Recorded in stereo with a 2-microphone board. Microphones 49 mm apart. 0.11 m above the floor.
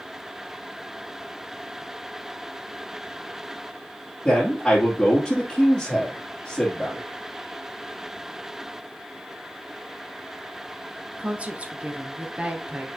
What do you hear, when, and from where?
4.2 s a man speaking: 15° left (ahead or behind), 2.5 m
11.2 s a woman speaking: 25° right (ahead or behind), 1.3 m